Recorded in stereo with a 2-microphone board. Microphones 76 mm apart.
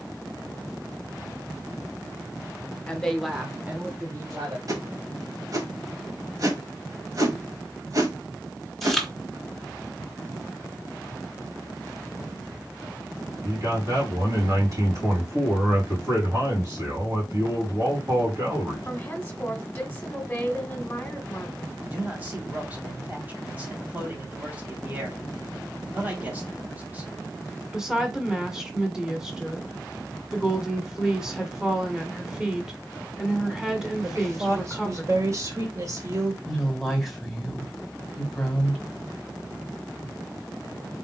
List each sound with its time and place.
2.9 s a woman speaking: 15° left (ahead or behind), 1.1 m; by 4.6 s 45° right (ahead or behind), 1.6 m
4.7 s a whoosh: 50° right (ahead or behind), 1.1 m
8.8 s chewing: centre (ahead or behind), 1.2 m
13.4 s a man speaking: 50° right (ahead or behind), 3 m
18.9 s a woman speaking: 20° left (ahead or behind), 1.5 m
21.8 s a man speaking: 20° right (ahead or behind), 2.5 m
27.7 s a woman speaking: 5° right (ahead or behind), 1.3 m
34.0 s a woman speaking: 45° right (ahead or behind), 1.8 m
36.5 s a woman speaking: centre (ahead or behind), 2 m